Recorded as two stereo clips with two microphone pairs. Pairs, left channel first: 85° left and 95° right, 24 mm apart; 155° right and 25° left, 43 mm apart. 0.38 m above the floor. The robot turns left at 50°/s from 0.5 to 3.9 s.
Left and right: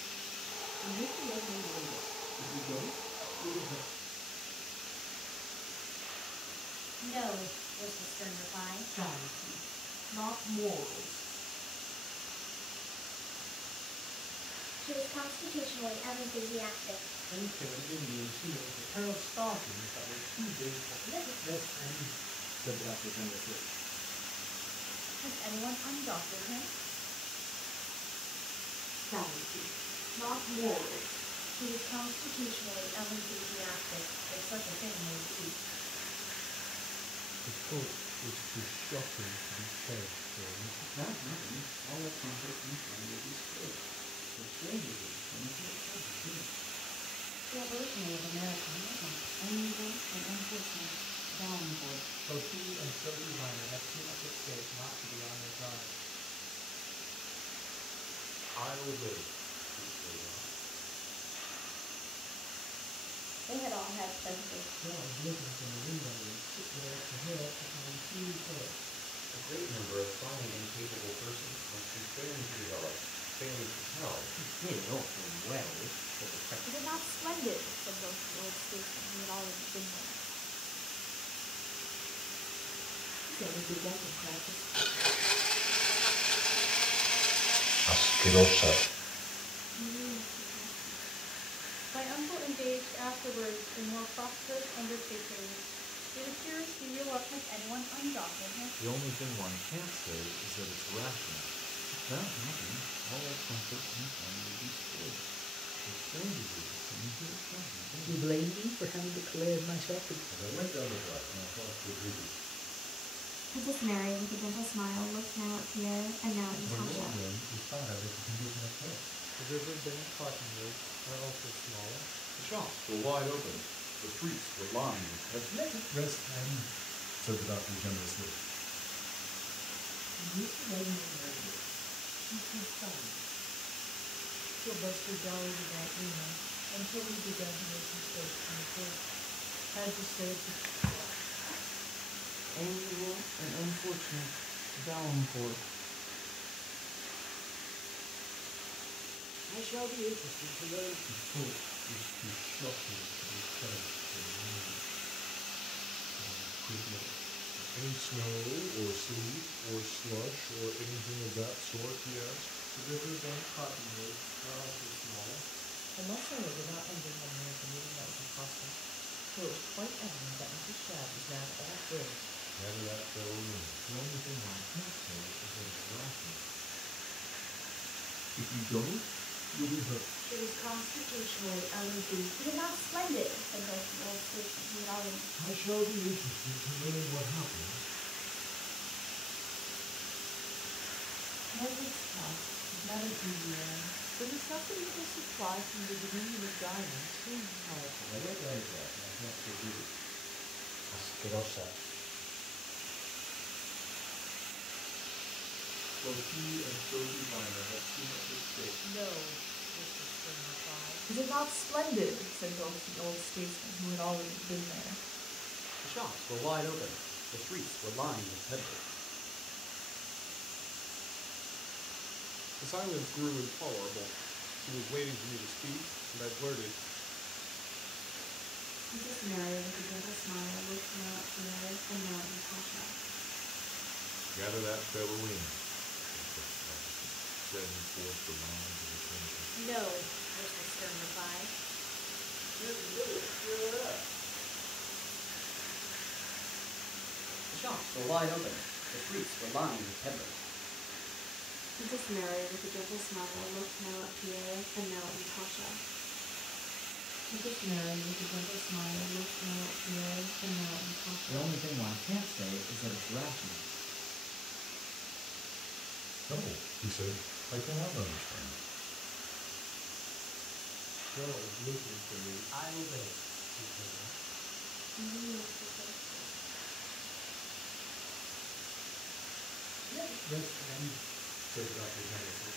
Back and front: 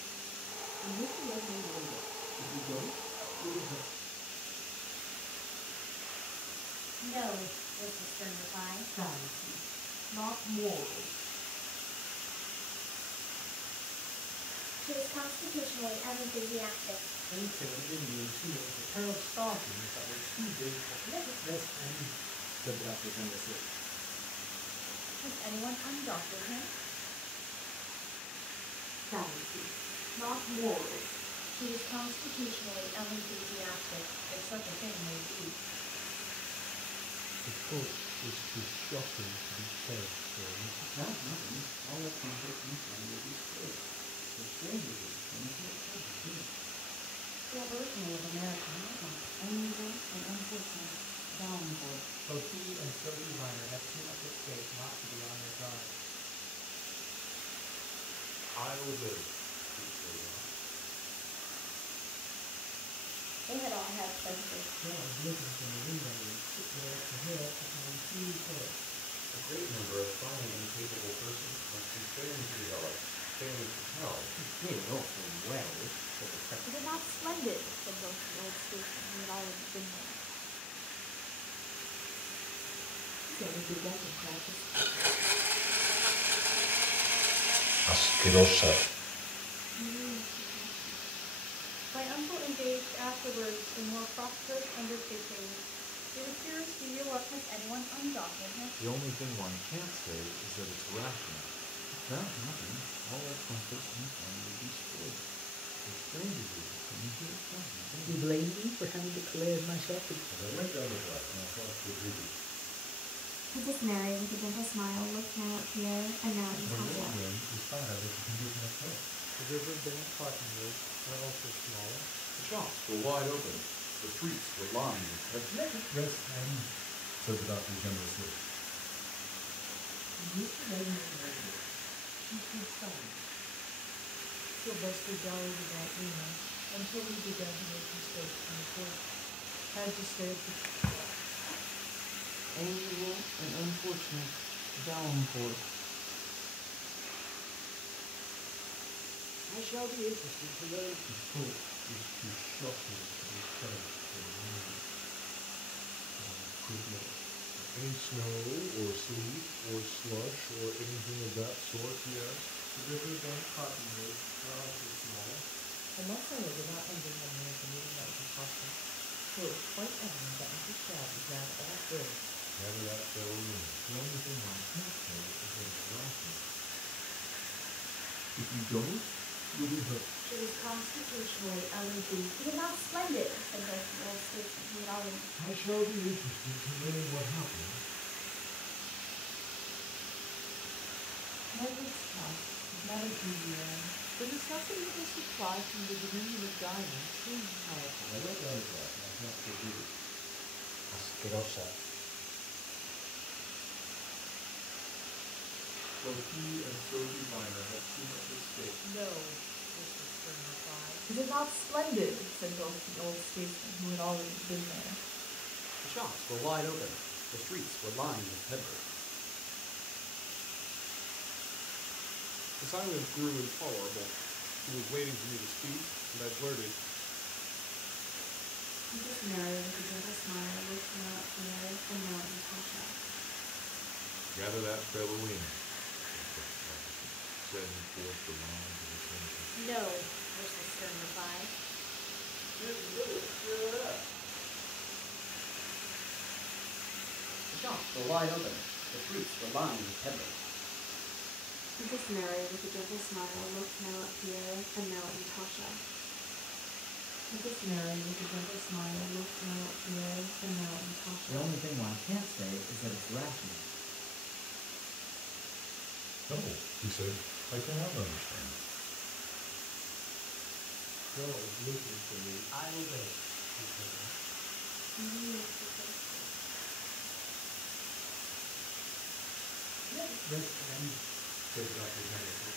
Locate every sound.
0.8 s a woman speaking: 135° right, 4 m; by 2.1 s 160° left, 4 m
2.4 s a man speaking: 125° left, 4.5 m; by 3.9 s 50° left, 4.5 m
7.0 s a woman speaking: 25° left, 3.5 m
9.0 s a woman speaking: 155° left, 3 m
14.8 s a woman speaking: 65° left, 3.5 m
17.3 s a man speaking: 40° right, 1.5 m
21.1 s a man speaking: 95° left, 3 m
25.2 s a woman speaking: 150° right, 1.4 m
29.1 s a woman speaking: 60° left, 4.5 m
31.5 s a woman speaking: 85° left, 2.5 m
37.5 s a man speaking: 95° left, 0.9 m
40.8 s a man speaking: 75° left, 4 m
47.5 s a woman speaking: 35° right, 1.9 m
49.4 s a woman speaking: 175° right, 2 m
52.3 s a man speaking: 75° left, 3.5 m
58.5 s a man speaking: 140° right, 1.3 m
63.5 s a woman speaking: straight ahead, 1.9 m
64.8 s a man speaking: 70° left, 5.5 m
69.3 s a man speaking: 70° left, 5 m
74.4 s a man speaking: 145° right, 1.6 m
76.7 s a woman speaking: 125° right, 0.8 m
83.3 s a woman speaking: 50° left, 4 m
84.7 s a blender: 45° left, 1.0 m
87.9 s a man speaking: 110° left, 1.2 m
89.7 s a woman speaking: 175° left, 3.5 m
91.9 s a woman speaking: 65° left, 1.6 m
97.3 s a woman speaking: 85° right, 1.6 m
98.8 s a man speaking: 125° right, 0.9 m
101.9 s a man speaking: 140° right, 1.1 m
108.1 s a man speaking: straight ahead, 0.9 m
110.3 s a man speaking: 70° left, 5 m
113.5 s a woman speaking: 15° left, 3.5 m
116.7 s a man speaking: 115° left, 1.8 m
119.4 s a man speaking: 115° left, 0.9 m
122.4 s a man speaking: 50° right, 1.2 m
125.5 s a man speaking: 165° left, 1.6 m
130.2 s a woman speaking: 115° left, 2.5 m
134.6 s a woman speaking: 60° right, 1.4 m
140.6 s a splash: 115° right, 0.7 m
142.6 s a woman speaking: 25° left, 0.9 m
149.5 s a man speaking: 50° left, 0.9 m
151.1 s a man speaking: 170° right, 1.8 m
157.8 s a man speaking: 165° left, 0.9 m
162.8 s a man speaking: 80° left, 4 m
166.0 s a woman speaking: 165° right, 1.1 m
172.6 s a man speaking: 100° left, 1.4 m
173.9 s a man speaking: 90° left, 3.5 m
178.4 s a man speaking: 80° left, 2.5 m
180.2 s a woman speaking: 65° left, 4.5 m
182.4 s a woman speaking: 125° left, 2 m
185.4 s a man speaking: 105° right, 2.5 m
191.5 s a woman speaking: 175° right, 2.5 m
194.2 s a woman speaking: 135° left, 0.9 m
198.0 s a man speaking: 60° left, 3.5 m
200.9 s a man speaking: 150° left, 0.8 m
206.0 s a man speaking: 110° left, 2.5 m
208.8 s a woman speaking: 50° left, 1.3 m
211.1 s a woman speaking: straight ahead, 1.5 m
215.8 s a man speaking: 125° left, 1.0 m
222.6 s a man speaking: 50° left, 0.9 m
228.9 s a woman speaking: 85° left, 3.5 m
234.3 s a man speaking: 50° right, 0.9 m
239.6 s a woman speaking: 140° left, 1.1 m
242.5 s a woman speaking: 75° left, 5 m
247.5 s a man speaking: 5° right, 1.8 m
251.8 s a woman speaking: 155° left, 1.1 m
257.3 s a woman speaking: 130° left, 1.1 m
261.3 s a man speaking: 135° right, 2 m
266.3 s a man speaking: 40° right, 1.7 m
271.1 s a man speaking: 55° left, 4.5 m
272.5 s a man speaking: 165° right, 2.5 m
274.9 s a woman speaking: 55° left, 3.5 m
279.9 s a man speaking: 80° left, 4 m